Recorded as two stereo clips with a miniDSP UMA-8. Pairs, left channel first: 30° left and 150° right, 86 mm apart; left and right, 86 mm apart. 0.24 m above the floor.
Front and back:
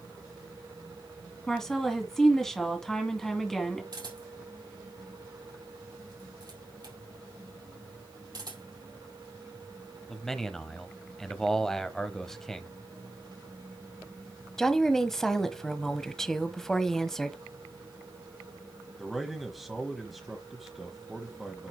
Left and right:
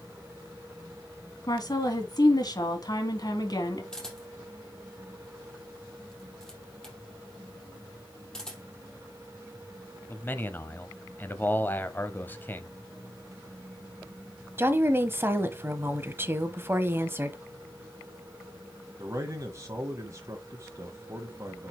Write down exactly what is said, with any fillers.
Marcella had seen the shell time and time again. Of many an isle, and of all our Argos king. Johnny remained silent for a moment or two before he answered. The writing of solid instructive stuff fortified by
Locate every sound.
1.5 s a woman speaking: 115° left, 2.5 m
3.9 s a camera shutter: 170° left, 3 m
10.1 s a man speaking: 105° left, 1.0 m
14.6 s a woman speaking: 50° right, 1.1 m
19.0 s a man speaking: 60° right, 1.3 m